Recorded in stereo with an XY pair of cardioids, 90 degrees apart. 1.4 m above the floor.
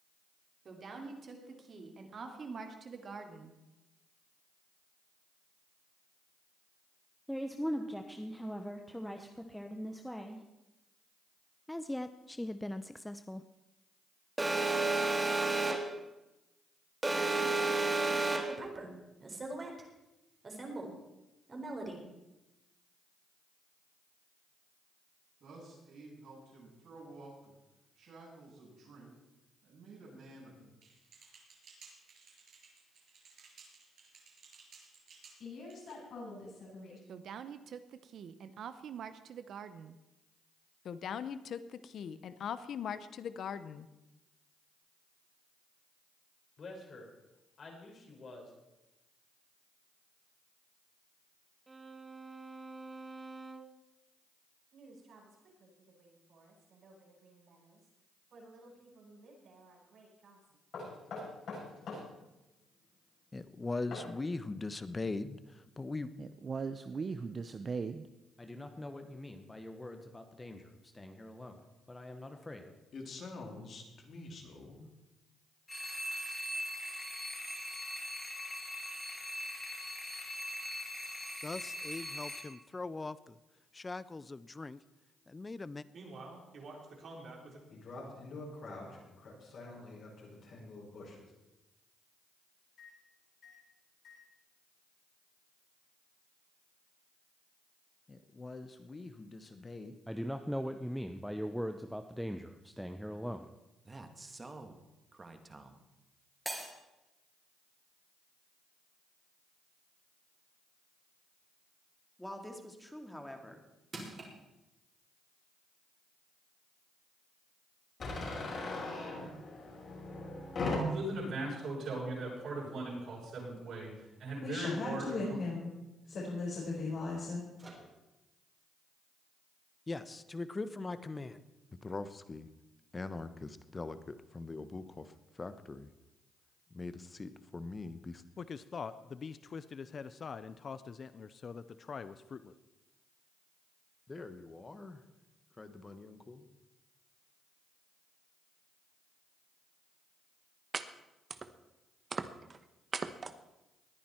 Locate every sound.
0.7 s a woman speaking: 50° right, 3.5 m; by 3.6 s 45° right, 1.9 m
7.3 s a woman speaking: straight ahead, 1.1 m
11.7 s a woman speaking: 10° left, 0.6 m
14.4 s an alarm: 20° right, 1.8 m
18.5 s a woman speaking: 30° right, 4 m
25.4 s a man speaking: 65° right, 8.5 m
30.8 s typing on a keyboard: 70° right, 5.5 m
35.4 s a woman speaking: 60° left, 9.5 m
37.1 s a woman speaking: 65° right, 0.8 m
40.9 s a woman speaking: 65° left, 0.9 m
46.6 s a man speaking: 50° left, 5 m
51.7 s a violin: 25° right, 1.2 m
54.7 s a woman speaking: 65° right, 9.5 m
60.7 s knocking: 70° left, 8 m
63.3 s a man speaking: 25° left, 0.9 m
66.2 s a man speaking: 40° right, 0.6 m
68.4 s a man speaking: 20° left, 1.3 m
72.9 s a man speaking: 55° left, 3 m
75.7 s a phone ringing: 15° left, 4.5 m
81.4 s a man speaking: 25° left, 0.5 m
85.9 s a man speaking: 60° right, 4.5 m
87.7 s a man speaking: 65° left, 6.5 m
92.8 s a microwave: 60° left, 9 m
98.1 s a man speaking: 30° left, 1.1 m
100.1 s a man speaking: straight ahead, 0.7 m
103.8 s a man speaking: 25° right, 1.9 m
106.5 s breaking glass: 15° right, 4 m
112.2 s a woman speaking: 5° left, 2.5 m
113.9 s crushing: 40° right, 5 m
118.0 s a door slam: 50° left, 6 m
120.9 s a man speaking: 65° right, 10 m
124.4 s a woman speaking: 60° left, 5.5 m
127.6 s a microwave: 30° right, 4 m
129.9 s a man speaking: 25° left, 0.9 m
131.7 s a man speaking: 25° left, 1.1 m
138.4 s a man speaking: 45° left, 0.6 m
144.1 s a man speaking: 25° left, 1.4 m
150.7 s chopping: 40° right, 1.0 m